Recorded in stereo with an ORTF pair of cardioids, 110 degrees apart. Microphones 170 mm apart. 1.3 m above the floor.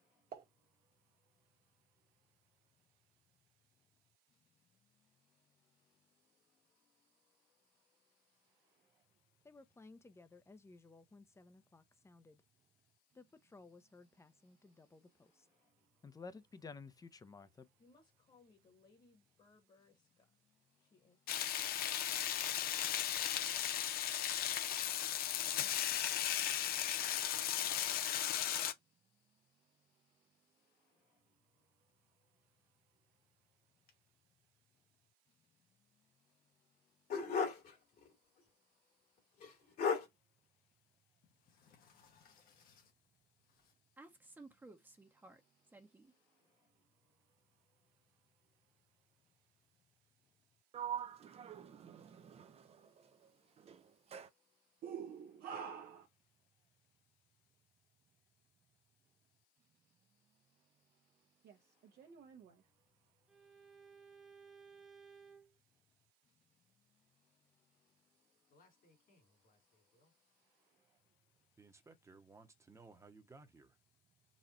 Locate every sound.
0.3 s a pop: 60° right, 1.5 m
9.4 s a woman speaking: 15° left, 0.6 m
16.0 s a man speaking: 25° left, 0.6 m
17.8 s a woman speaking: 40° left, 1.4 m
21.3 s frying: 65° left, 0.6 m
33.9 s a finger snap: 65° left, 1.5 m
37.1 s a dog barking: 65° left, 2 m
41.2 s a sliding door: 70° left, 1.4 m
44.0 s a woman speaking: 10° right, 0.8 m
50.7 s a sliding door: 40° right, 0.6 m
54.8 s a shout: 65° right, 0.6 m
61.4 s a woman speaking: 70° right, 1.0 m
63.3 s a violin: straight ahead, 1.1 m
68.5 s a man speaking: 60° left, 2.5 m
71.6 s a man speaking: 15° right, 1.0 m